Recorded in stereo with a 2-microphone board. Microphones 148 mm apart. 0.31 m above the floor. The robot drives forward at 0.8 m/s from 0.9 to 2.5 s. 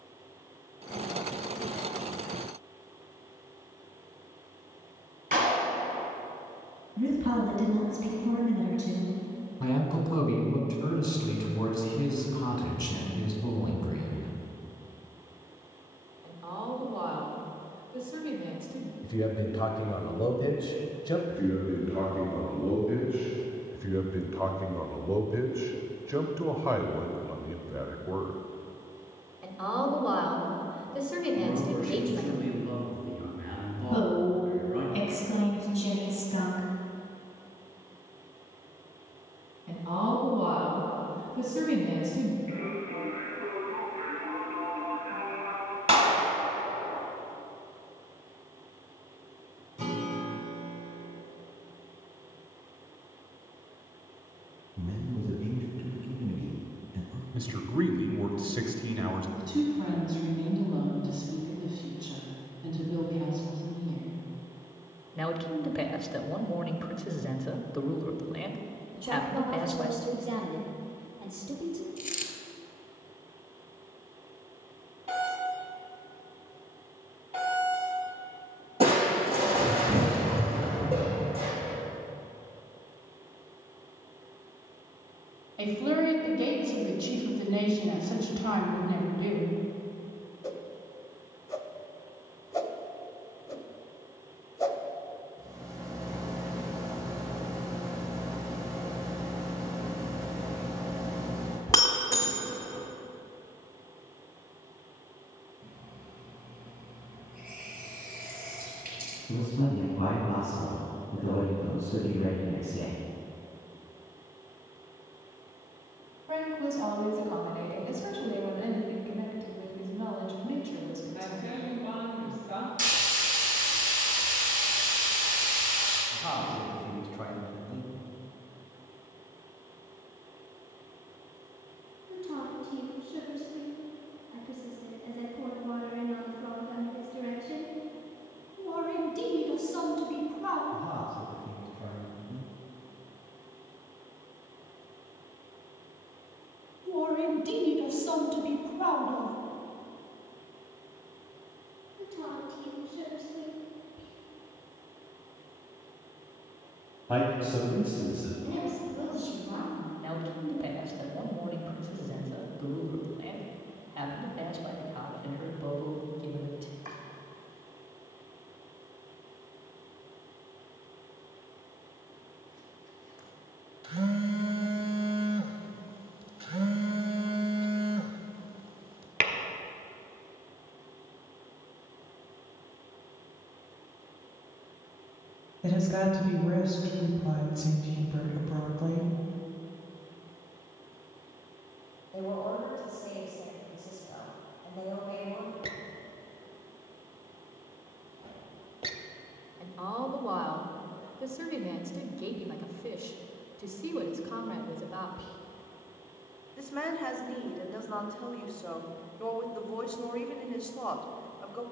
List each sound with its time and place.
5.3 s a clap: 65° right (ahead or behind), 2 m
7.0 s a woman speaking: 55° right (ahead or behind), 3 m
9.6 s a man speaking: 25° left (ahead or behind), 2.5 m
16.2 s a woman speaking: 35° right (ahead or behind), 1.7 m
19.0 s a man speaking: 30° left (ahead or behind), 1.0 m
21.3 s a man speaking: 10° right (ahead or behind), 3.5 m
23.7 s a man speaking: 20° right (ahead or behind), 0.9 m
29.4 s a woman speaking: 5° right (ahead or behind), 1.4 m
31.4 s a man speaking: 75° right (ahead or behind), 3.5 m
33.9 s a woman speaking: 45° left (ahead or behind), 1.9 m
39.7 s a woman speaking: 55° right (ahead or behind), 3 m
42.5 s singing: 55° right (ahead or behind), 2 m
45.9 s a clap: 45° right (ahead or behind), 2.0 m
49.8 s a guitar: 50° right (ahead or behind), 1.5 m
54.8 s a man speaking: 40° right (ahead or behind), 2 m
57.3 s a man speaking: 35° right (ahead or behind), 1.0 m
59.4 s a woman speaking: 30° right (ahead or behind), 3 m
65.2 s a man speaking: 5° left (ahead or behind), 0.9 m
69.0 s a woman speaking: 35° right (ahead or behind), 1.0 m
72.0 s a dropped coin: 65° left (ahead or behind), 1.0 m
75.1 s a doorbell: 45° right (ahead or behind), 3 m
78.8 s crushing: 40° right (ahead or behind), 3 m
85.6 s a woman speaking: 35° right (ahead or behind), 1.7 m
90.4 s a whoosh: 25° left (ahead or behind), 0.7 m
95.4 s a rattle: 20° right (ahead or behind), 1.6 m
101.7 s breaking glass: 25° left (ahead or behind), 1.4 m
105.6 s a running tap: 80° right, 4 m
109.3 s a man speaking: 50° left (ahead or behind), 3 m
116.3 s a woman speaking: 45° right (ahead or behind), 2.5 m
121.1 s a woman speaking: 70° right (ahead or behind), 4 m
122.8 s frying: 65° right (ahead or behind), 3 m
126.1 s a man speaking: 5° left (ahead or behind), 1.9 m
132.1 s a woman speaking: 45° right (ahead or behind), 3.5 m
138.6 s a man speaking: 5° left (ahead or behind), 3.5 m
140.7 s a man speaking: 35° right (ahead or behind), 2.5 m
146.8 s a man speaking: 40° left (ahead or behind), 1.9 m
152.0 s a woman speaking: 40° right (ahead or behind), 3 m
154.0 s whispering: 35° left (ahead or behind), 1.5 m
157.1 s a man speaking: 10° right (ahead or behind), 1.5 m
158.4 s a woman speaking: 50° right (ahead or behind), 3.5 m
160.0 s a man speaking: 40° right (ahead or behind), 1.8 m
166.8 s chopping: 65° right (ahead or behind), 3.5 m
173.8 s a phone buzzing: 40° right (ahead or behind), 0.6 m
179.2 s tapping: 75° right (ahead or behind), 1.0 m
185.6 s a woman speaking: 35° right (ahead or behind), 1.8 m
192.1 s a woman speaking: 30° left (ahead or behind), 1.4 m
195.6 s a squeak: 40° right (ahead or behind), 0.6 m
199.6 s a woman speaking: 15° right (ahead or behind), 0.9 m
205.2 s whispering: 25° right (ahead or behind), 1.0 m
206.6 s a woman speaking: 5° left (ahead or behind), 1.0 m